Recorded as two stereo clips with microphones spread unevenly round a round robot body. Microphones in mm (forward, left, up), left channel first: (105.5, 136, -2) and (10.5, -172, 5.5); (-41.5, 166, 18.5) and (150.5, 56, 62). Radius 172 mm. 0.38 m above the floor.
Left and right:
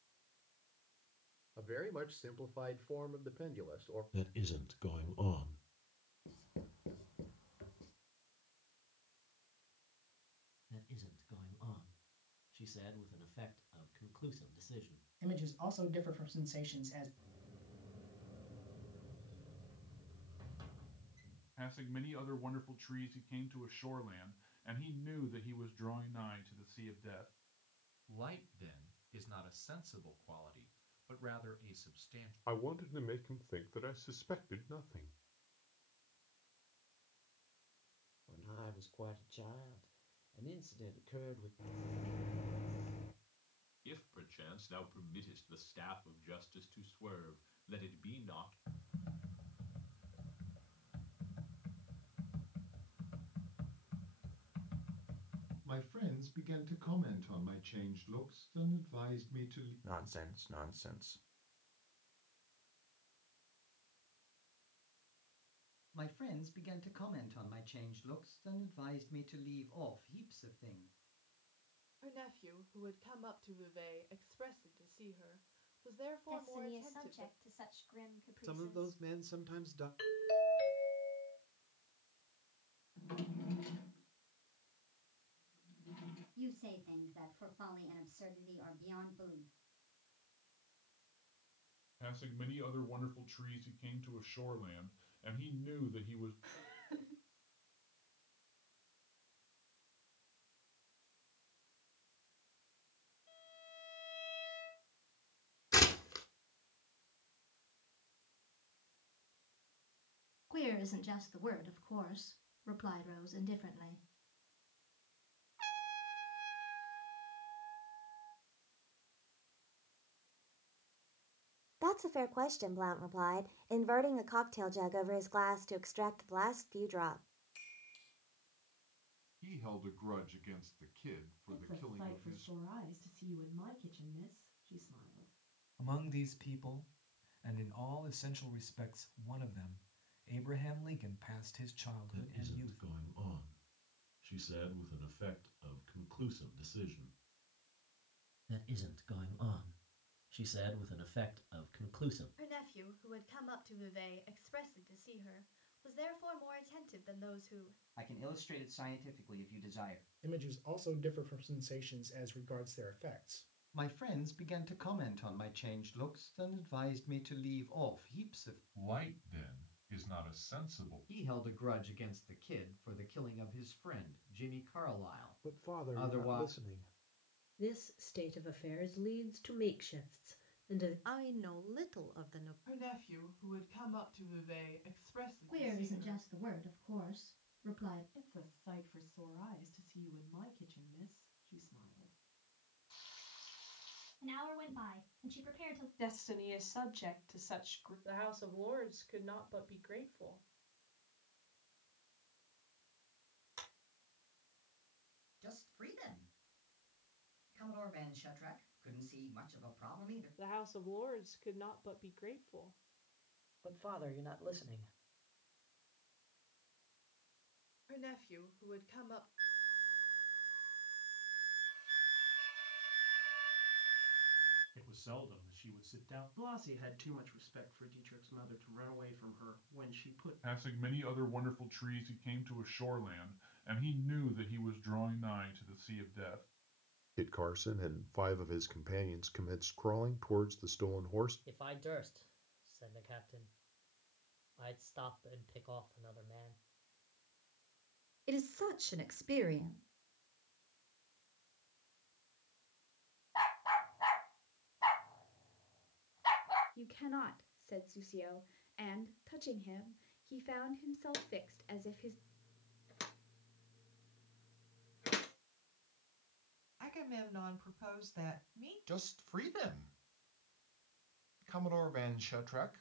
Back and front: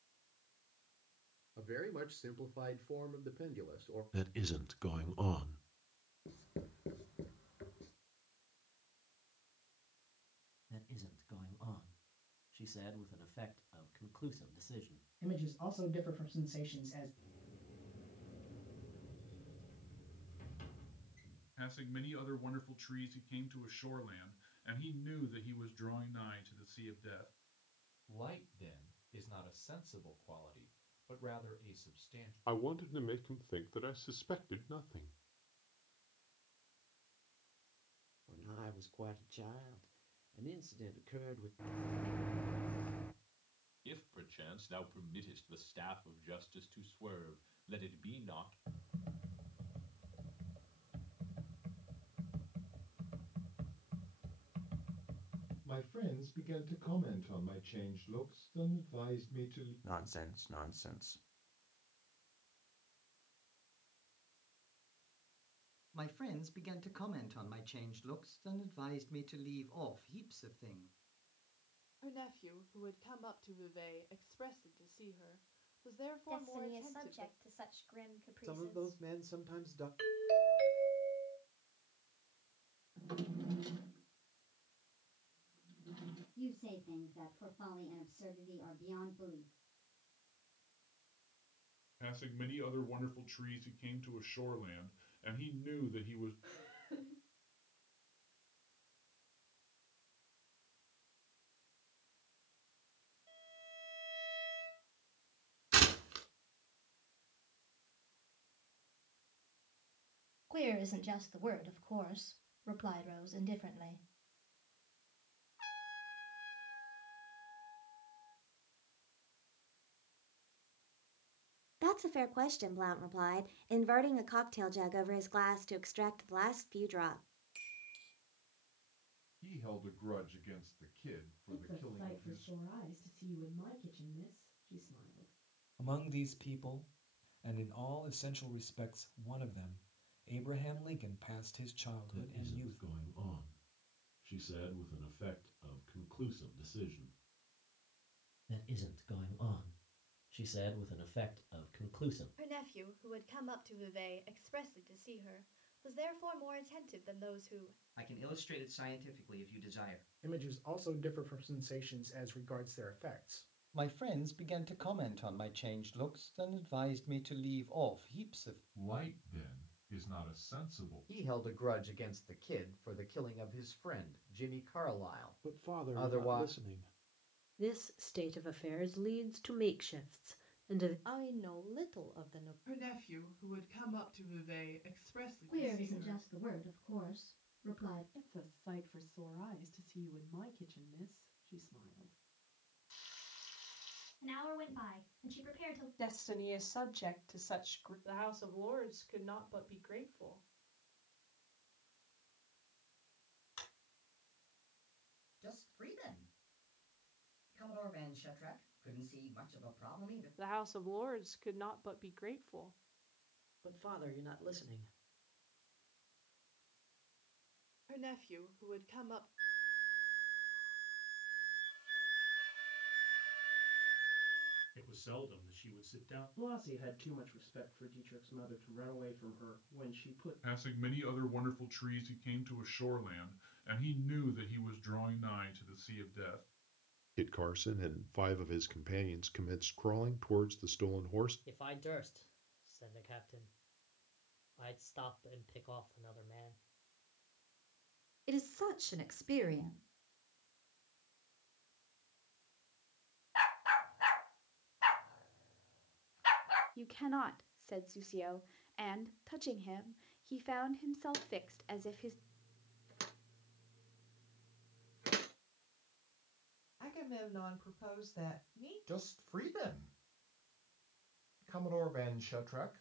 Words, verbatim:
A very much simplified form of the pendulous, or that isn't going on. That isn't going on, she said with an effect of conclusive decision. Images also differ from sensations as passing many other wonderful trees, he came to a shoreland, and he knew that he was drawing nigh to the sea of death. Light, then, is not a sensible quality, but rather a substantial. I wanted to make him think that I suspected nothing. When I was quite a child, an incident occurred with... If perchance thou permittest the staff of justice to swerve, let it be not... My friends began to comment on my changed looks and advised me to... Nonsense, nonsense. My friends began to comment on my changed looks and advised me to leave off heaps of things. Her nephew, who had come up to Vevey expressly to see her, was therefore Destiny more attentive... Destiny is subject to such grim caprices. Some of those men sometimes duck... You say things that, for folly and absurdity, are beyond belief. Passing many other wonderful trees, he came to a shoreland, and he knew that he was... Queer isn't just the word, of course, replied Rose indifferently. That's a fair question, Blount replied, inverting a cocktail jug over his glass to extract the last few drops. He held a grudge against the kid for it's the killing of his... It's a sight for sore eyes to see you in my kitchen, miss, she smiled. Among these people, and in all essential respects one of them, Abraham Lincoln passed his childhood that and isn't youth. Going on, she said with an effect of conclusive decision. That isn't going on, she said with an effect of conclusive. Her nephew, who had come up to Vevey expressly to see her, was therefore more attentive than those who... I can illustrate it scientifically if you desire. Images also differ from sensations as regards their effects. My friends began to comment on my changed looks and advised me to leave off heaps of... Light, then, is not a sensible... He held a grudge against the kid for the killing of his friend, Jimmy Carlisle. But father, otherwise... not listening. This state of affairs leads to makeshifts, and a... I know little of the... Her nephew, who had come up to Vevey expressly... Queer isn't her. Just the word, of course, replied... It's a sight for sore eyes to see you in my kitchen, miss, she smiled. An hour went by, and she prepared to... Destiny is subject to such... Gr- the House of Lords could not but be grateful. Just three then. Commodore Van Schutrack couldn't see much of a problem either. The House of Lords could not but be grateful. But father, you're not listening. Her nephew, who had come up... It was seldom that she would sit down. Flossie had too much respect for Dietrich's mother to run away from her when she put... Passing many other wonderful trees, he came to a shoreland, and he knew that he was drawing nigh to the sea of death. Kit Carson and five of his companions commenced crawling towards the stolen horse. If I durst, said the captain, I'd stop and pick off another man. It is such an experience. You cannot, said Soussio, and, touching him, he found himself fixed as if his... Agamemnon proposed that me... Just free them. Commodore Van Schutrack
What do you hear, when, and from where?
1.6 s a man speaking: 25° right, 1.5 m
4.1 s a man speaking: 90° left, 1.0 m
6.2 s writing: 110° left, 2.5 m
10.7 s a man speaking: 75° left, 3.5 m
15.2 s a man speaking: 125° right, 3 m
17.2 s a sliding door: 175° left, 2.0 m
21.6 s a man speaking: 160° left, 2 m
28.1 s a man speaking: 150° right, 2 m
32.5 s a man speaking: 140° left, 0.9 m
38.3 s a woman speaking: 20° left, 1.3 m
41.6 s a microwave: 105° left, 0.6 m
43.9 s a man speaking: 40° left, 4 m
48.7 s typing on a keyboard: 30° left, 2.5 m
55.6 s a man speaking: 150° right, 5 m
59.8 s a man speaking: 175° left, 1.1 m
65.9 s a man speaking: 60° left, 4 m
72.0 s a woman speaking: 175° right, 1.1 m
76.3 s a woman speaking: 55° left, 2.5 m
78.4 s a man speaking: 115° right, 1.0 m
80.0 s a doorbell: 15° left, 3.5 m
83.0 s a drawer: 45° left, 3 m
86.4 s a woman speaking: 140° right, 6.5 m
92.0 s a man speaking: 140° left, 1.6 m
96.4 s laughter: 110° right, 3 m
103.3 s a violin: 40° left, 4.5 m
105.7 s tearing paper: 5° right, 2 m
110.5 s a woman speaking: 25° left, 3 m
115.6 s a trumpet: 155° right, 0.6 m
121.8 s a woman speaking: 30° right, 0.9 m
127.5 s a chime: 55° left, 3.5 m
129.4 s a man speaking: 145° right, 3.5 m
131.5 s a woman speaking: 150° right, 4 m
135.8 s a man speaking: 90° left, 2 m
142.1 s a man speaking: 125° right, 5.5 m
148.5 s a man speaking: 160° right, 2 m
152.4 s a woman speaking: 30° left, 2 m
158.0 s a man speaking: 155° left, 2.5 m
160.2 s a man speaking: 130° right, 1.5 m
163.7 s a man speaking: 40° left, 2 m
168.8 s a man speaking: 130° right, 7 m
171.1 s a man speaking: 90° left, 2 m
175.4 s a man speaking: 20° left, 1.0 m
177.6 s a woman speaking: 75° left, 1.3 m
181.1 s a woman speaking: 100° right, 0.9 m
182.7 s a woman speaking: 105° left, 3.5 m
185.5 s a woman speaking: 165° right, 7 m
188.1 s a woman speaking: 85° left, 3.5 m
192.9 s frying: 150° left, 3 m
194.2 s a woman speaking: straight behind, 4.5 m
196.0 s a woman speaking: 80° left, 3 m
198.1 s a woman speaking: 55° right, 2.0 m
203.6 s a clap: 170° left, 3.5 m
205.4 s a man speaking: 155° right, 7 m
210.4 s a woman speaking: 85° left, 0.8 m
213.6 s a man speaking: 25° right, 2 m
217.9 s a woman speaking: 25° left, 1.6 m
219.4 s a flute: 80° right, 1.8 m
224.8 s a man speaking: 175° left, 3.5 m
226.4 s a woman speaking: 140° right, 4 m
230.4 s a man speaking: 170° left, 2.5 m
237.2 s a man speaking: 40° right, 0.8 m
241.5 s a man speaking: 175° right, 1.3 m
248.3 s a woman speaking: 60° right, 1.2 m
253.3 s a dog barking: 150° left, 1.3 m
256.8 s a woman speaking: 85° left, 1.5 m
261.1 s a drawer: 15° left, 2 m
266.8 s a woman speaking: 145° right, 2.5 m
268.9 s a man speaking: 115° right, 1.9 m